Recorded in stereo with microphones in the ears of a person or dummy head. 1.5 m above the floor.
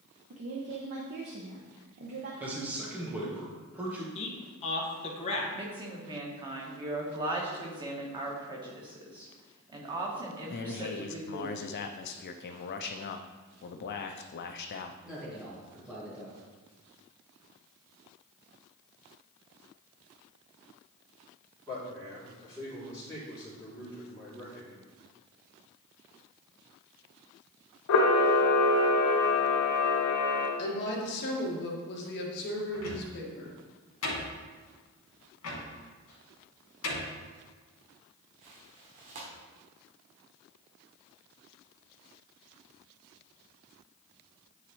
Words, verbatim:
Communicating my fears to him, and drew back. As his second labor, heard you eat off the grass. Mixing with mankind, we are obliged to examine our prejudices, and often if in haze, Mars's atmosphere came rushing up, while the blast lashed out. Nothing at all, replied the doctor. But, man, a fatal mistake was at the root of my reckoning. And by the sermon book was the Observer newspaper.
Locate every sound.
0.3 s a woman speaking: 45° right (ahead or behind), 0.8 m
2.4 s a man speaking: 10° right (ahead or behind), 1.2 m
4.2 s a man speaking: 30° left (ahead or behind), 1.4 m
5.5 s a woman speaking: 25° right (ahead or behind), 1.2 m
10.5 s a man speaking: 50° left (ahead or behind), 0.5 m
15.1 s a man speaking: 10° right (ahead or behind), 1.7 m
21.7 s a man speaking: 5° left (ahead or behind), 3 m
27.9 s a camera shutter: 65° left (ahead or behind), 0.8 m
30.6 s a woman speaking: 55° left (ahead or behind), 1.7 m
32.7 s a cupboard door: 75° left (ahead or behind), 2 m
38.4 s tearing paper: 40° right (ahead or behind), 1.4 m